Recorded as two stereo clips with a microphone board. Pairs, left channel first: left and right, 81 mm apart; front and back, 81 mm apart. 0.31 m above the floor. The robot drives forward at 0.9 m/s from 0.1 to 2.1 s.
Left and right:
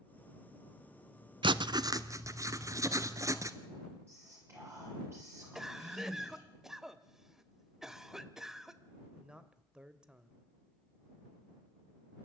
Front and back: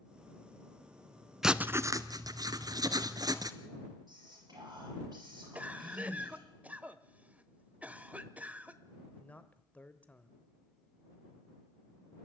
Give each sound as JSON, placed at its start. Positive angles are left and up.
{"t": 1.4, "sound": "writing", "azimuth_deg": -95, "distance_m": 0.6}
{"t": 4.1, "sound": "whispering", "azimuth_deg": -145, "distance_m": 9.0}
{"t": 5.5, "sound": "a cough", "azimuth_deg": -165, "distance_m": 0.9}
{"t": 9.1, "sound": "a man speaking", "azimuth_deg": -35, "distance_m": 0.9}